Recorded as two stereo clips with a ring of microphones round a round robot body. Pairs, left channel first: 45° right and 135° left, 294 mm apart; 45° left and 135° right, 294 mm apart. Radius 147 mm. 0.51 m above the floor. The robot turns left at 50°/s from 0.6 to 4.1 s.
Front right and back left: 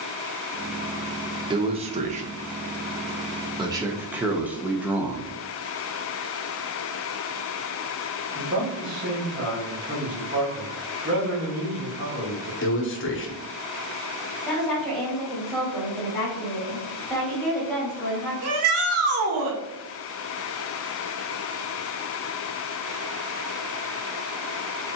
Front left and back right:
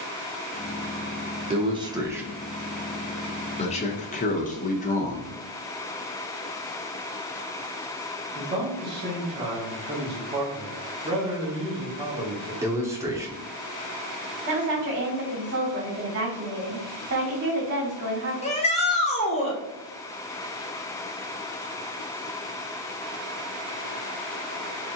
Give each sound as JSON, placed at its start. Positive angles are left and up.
{"t": 1.5, "sound": "a man speaking", "azimuth_deg": -175, "distance_m": 0.6}
{"t": 8.3, "sound": "a man speaking", "azimuth_deg": 170, "distance_m": 1.4}
{"t": 12.6, "sound": "a man speaking", "azimuth_deg": -60, "distance_m": 0.8}
{"t": 14.5, "sound": "a woman speaking", "azimuth_deg": -135, "distance_m": 1.7}
{"t": 18.4, "sound": "a shout", "azimuth_deg": 110, "distance_m": 1.2}